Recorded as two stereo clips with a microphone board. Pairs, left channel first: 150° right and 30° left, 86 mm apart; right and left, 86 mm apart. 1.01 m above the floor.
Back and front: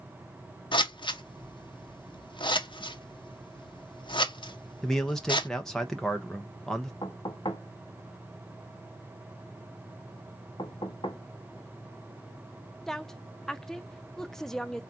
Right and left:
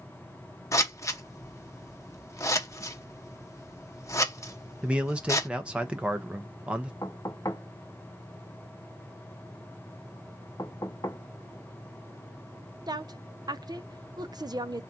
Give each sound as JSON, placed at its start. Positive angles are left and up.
{"t": 0.7, "sound": "scissors", "azimuth_deg": -140, "distance_m": 0.8}
{"t": 4.8, "sound": "a man speaking", "azimuth_deg": 135, "distance_m": 0.8}
{"t": 7.0, "sound": "knocking", "azimuth_deg": -135, "distance_m": 1.3}
{"t": 12.9, "sound": "a woman speaking", "azimuth_deg": 125, "distance_m": 0.5}